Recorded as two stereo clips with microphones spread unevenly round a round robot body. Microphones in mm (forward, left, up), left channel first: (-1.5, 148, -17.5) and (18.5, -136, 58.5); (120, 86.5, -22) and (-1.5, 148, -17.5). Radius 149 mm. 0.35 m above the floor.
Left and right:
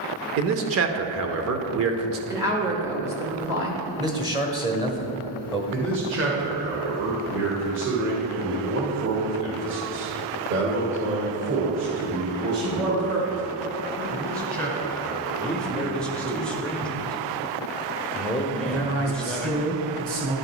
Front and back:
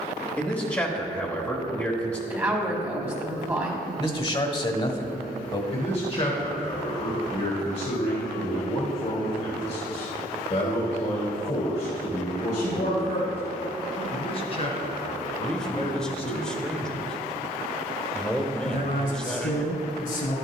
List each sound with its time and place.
0.4 s a man speaking: 85° right, 0.9 m
2.3 s a woman speaking: 170° left, 1.1 m
4.0 s a man speaking: straight ahead, 1.2 m
5.7 s a man speaking: 35° right, 1.8 m
12.5 s a woman speaking: 30° right, 2 m
14.1 s a man speaking: straight ahead, 1.6 m
15.4 s a man speaking: 45° left, 0.8 m
18.6 s a man speaking: 20° right, 3 m